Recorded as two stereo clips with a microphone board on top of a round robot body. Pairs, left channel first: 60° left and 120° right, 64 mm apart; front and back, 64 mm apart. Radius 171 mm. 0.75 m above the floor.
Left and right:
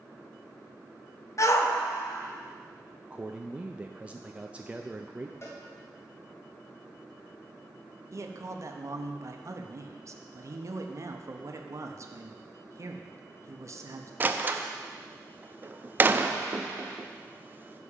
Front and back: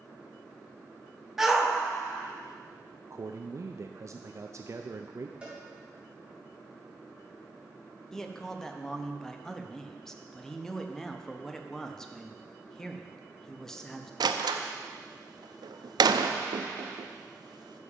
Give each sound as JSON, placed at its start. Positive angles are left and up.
{"t": 1.4, "sound": "a shout", "azimuth_deg": 95, "distance_m": 2.0}
{"t": 3.1, "sound": "a man speaking", "azimuth_deg": 175, "distance_m": 0.8}
{"t": 5.4, "sound": "a cowbell", "azimuth_deg": 105, "distance_m": 2.5}
{"t": 8.1, "sound": "a man speaking", "azimuth_deg": -85, "distance_m": 1.1}
{"t": 14.2, "sound": "a door slam", "azimuth_deg": 180, "distance_m": 0.6}